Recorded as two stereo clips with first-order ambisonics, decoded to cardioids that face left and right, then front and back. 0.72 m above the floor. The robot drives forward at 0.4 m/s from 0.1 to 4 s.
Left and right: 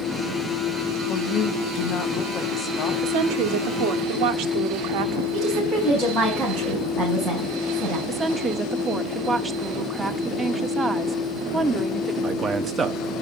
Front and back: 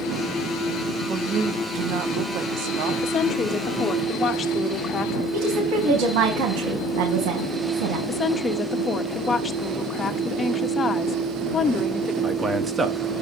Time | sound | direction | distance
1.1 | a woman speaking | 135° left | 1.0 m
3.0 | a woman speaking | 55° right | 1.5 m
5.3 | a woman speaking | 165° right | 4.5 m
8.1 | a woman speaking | 35° right | 0.8 m
12.2 | a man speaking | 125° right | 0.9 m